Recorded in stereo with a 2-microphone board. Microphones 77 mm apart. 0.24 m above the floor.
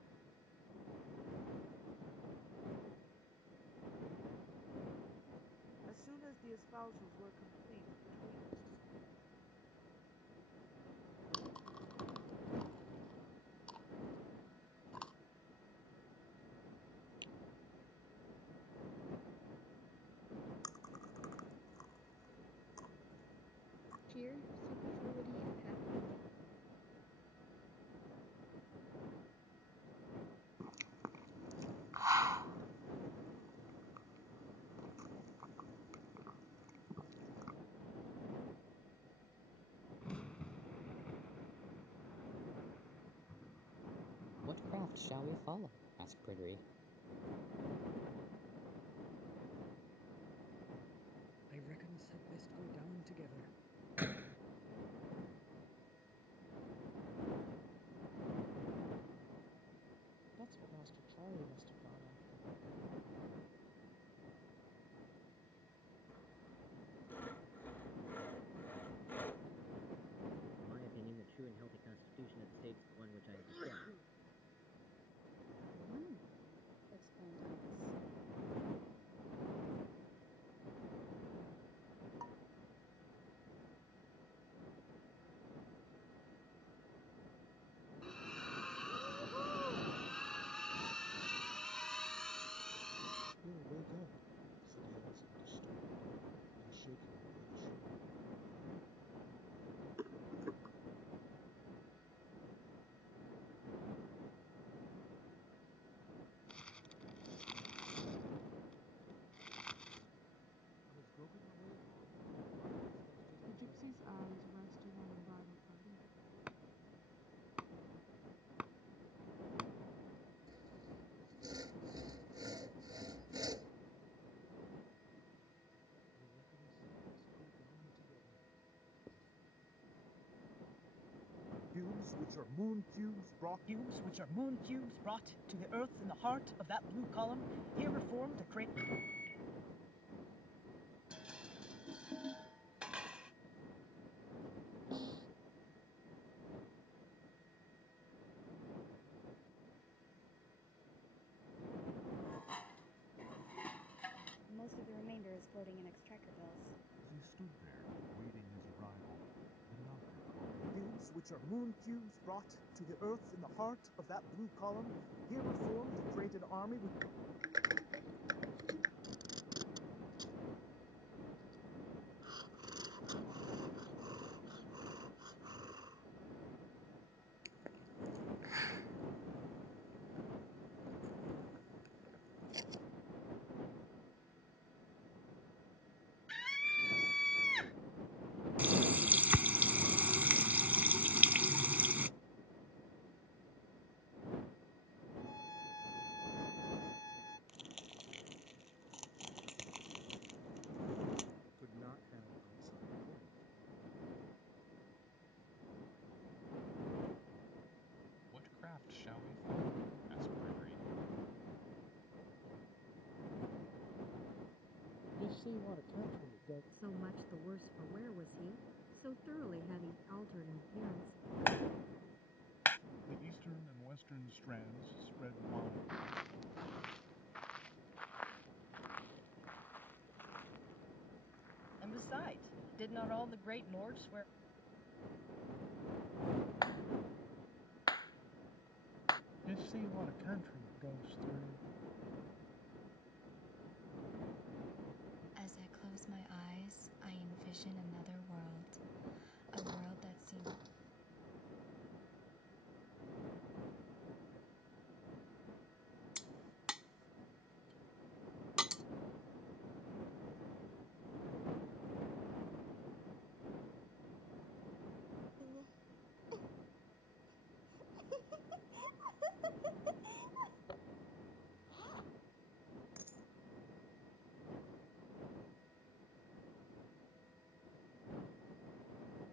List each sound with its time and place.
5.9 s a woman speaking: 10° right (ahead or behind); by 8.4 s 15° right (ahead or behind)
8.5 s writing: 65° left (ahead or behind)
11.3 s chewing: 15° left (ahead or behind)
17.2 s a finger snap: 80° right
20.6 s chewing: 55° left (ahead or behind)
24.1 s a woman speaking: 10° left (ahead or behind)
30.6 s a pop: 45° right (ahead or behind)
40.0 s a crack: 15° left (ahead or behind)
44.5 s a man speaking: 50° right (ahead or behind)
51.5 s a woman speaking: 5° right (ahead or behind)
54.0 s a door slam: 25° right (ahead or behind)
60.4 s a woman speaking: 80° right
66.1 s sawing: 25° left (ahead or behind)
70.6 s a man speaking: 25° right (ahead or behind)
73.3 s a sneeze: centre (ahead or behind)
75.8 s a woman speaking: 75° right (ahead or behind)
82.2 s dishes clattering: 55° right (ahead or behind)
88.0 s a splash: 10° left (ahead or behind)
93.4 s a man speaking: 65° right (ahead or behind)
100.0 s a rattle: 35° right (ahead or behind)
106.5 s crumpling: 15° left (ahead or behind)
110.9 s a man speaking: 60° left (ahead or behind)
113.5 s a woman speaking: 55° right (ahead or behind)
116.5 s chopping: 15° right (ahead or behind)
120.5 s sawing: 60° right (ahead or behind)
126.1 s a woman speaking: 55° left (ahead or behind)
129.1 s writing: 15° left (ahead or behind)
131.7 s a man speaking: 35° right (ahead or behind)
133.7 s a man speaking: 20° right (ahead or behind)
138.8 s a microwave: 20° left (ahead or behind)
141.1 s dishes clattering: 15° right (ahead or behind)
144.9 s a snare drum: 60° right (ahead or behind)
152.2 s dishes clattering: 20° left (ahead or behind)
154.5 s a woman speaking: 30° left (ahead or behind)
157.0 s a man speaking: 40° right (ahead or behind)
160.7 s a man speaking: 50° left (ahead or behind)
167.0 s typing on a keyboard: 60° right (ahead or behind)
169.0 s tape being pulled: 65° right (ahead or behind)
172.2 s breathing: 70° right (ahead or behind)
177.4 s a pop: 45° right (ahead or behind)
182.5 s scissors: 55° right (ahead or behind)
186.3 s a scream: 10° left (ahead or behind)
188.6 s a running tap: 20° right (ahead or behind)
195.2 s a violin: 55° left (ahead or behind)
197.5 s crushing: 5° right (ahead or behind)
201.6 s a man speaking: 55° right (ahead or behind)
208.3 s a man speaking: centre (ahead or behind)
215.2 s a man speaking: 75° left (ahead or behind)
216.7 s a woman speaking: 20° right (ahead or behind)
221.5 s a clap: 30° left (ahead or behind)
223.1 s a man speaking: 20° left (ahead or behind)
225.9 s footsteps: 10° right (ahead or behind); by 232.3 s 30° left (ahead or behind)
231.8 s a woman speaking: 20° left (ahead or behind)
236.6 s a clap: 60° left (ahead or behind)
239.5 s a man speaking: 10° right (ahead or behind)
245.3 s a woman speaking: 15° right (ahead or behind)
249.5 s a rattle: 80° right
256.2 s a crack: 10° right (ahead or behind)
265.4 s laughter: 85° right
270.7 s a zipper: 75° left (ahead or behind)
273.0 s a dropped coin: 30° right (ahead or behind)